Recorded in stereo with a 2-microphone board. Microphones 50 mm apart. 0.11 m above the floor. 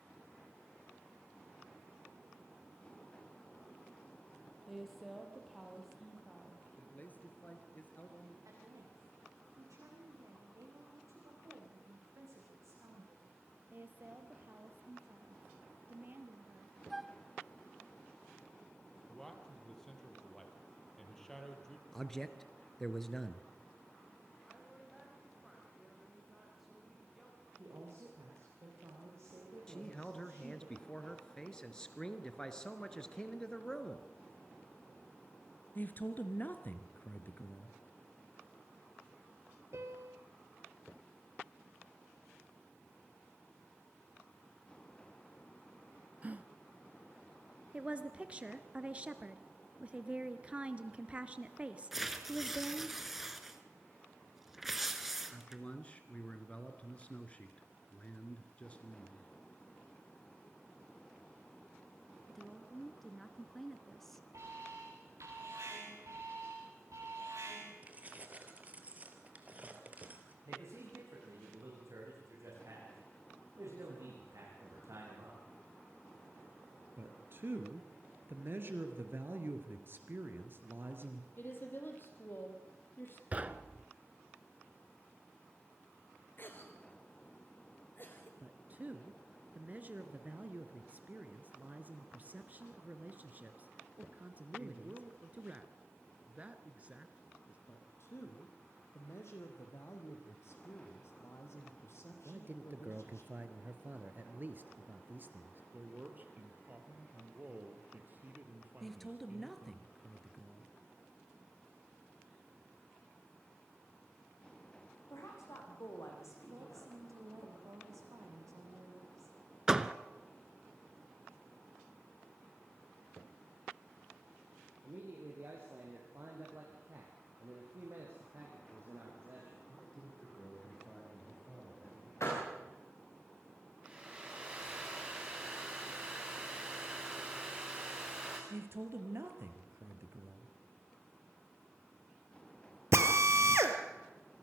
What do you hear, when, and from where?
4.7 s a woman speaking: centre (ahead or behind), 4 m
6.8 s a man speaking: 35° left (ahead or behind), 2.5 m
8.4 s a woman speaking: 80° right, 7.5 m
13.7 s a woman speaking: 40° right (ahead or behind), 2 m
16.9 s a flute: centre (ahead or behind), 0.7 m
19.1 s a man speaking: 10° left (ahead or behind), 3 m
21.9 s a man speaking: 10° left (ahead or behind), 1.4 m
24.4 s a woman speaking: 5° right (ahead or behind), 8 m
27.6 s a woman speaking: 60° right (ahead or behind), 5.5 m
29.7 s a man speaking: 15° left (ahead or behind), 1.7 m
35.8 s a man speaking: 35° left (ahead or behind), 1.3 m
39.7 s a piano: 55° right (ahead or behind), 2 m
46.2 s a gasp: 30° right (ahead or behind), 0.6 m
47.7 s a woman speaking: 20° right (ahead or behind), 1.3 m
51.9 s tearing paper: 5° right (ahead or behind), 1.6 m
55.3 s a man speaking: 25° left (ahead or behind), 1.7 m
62.3 s a woman speaking: 10° left (ahead or behind), 1.1 m
64.3 s an alarm: 80° right, 8.5 m
67.8 s keys jangling: 30° right (ahead or behind), 2.0 m
70.5 s a man speaking: 65° right (ahead or behind), 7.5 m
77.0 s a man speaking: 45° right (ahead or behind), 2 m
81.4 s a woman speaking: 45° left (ahead or behind), 4 m
83.3 s knocking: 25° right (ahead or behind), 0.8 m
86.4 s a cough: 45° left (ahead or behind), 1.4 m
88.4 s a man speaking: 30° right (ahead or behind), 1.6 m
94.6 s a man speaking: 25° right (ahead or behind), 1.6 m
97.7 s a man speaking: 55° left (ahead or behind), 4 m
102.2 s a man speaking: 40° right (ahead or behind), 1.7 m
105.7 s a man speaking: 35° right (ahead or behind), 2.5 m
108.8 s a man speaking: 5° left (ahead or behind), 2.0 m
115.1 s a woman speaking: 70° left (ahead or behind), 6 m
116.5 s a woman speaking: 75° right (ahead or behind), 5.5 m
119.7 s a door slam: 10° right (ahead or behind), 0.8 m
124.8 s a man speaking: 50° right (ahead or behind), 4 m
129.7 s a man speaking: 15° left (ahead or behind), 8 m
132.2 s a door slam: 65° left (ahead or behind), 8.5 m
133.8 s a hair dryer: 20° right (ahead or behind), 4.5 m
138.5 s a man speaking: 50° right (ahead or behind), 2.5 m
142.9 s a drill: 60° right (ahead or behind), 1.6 m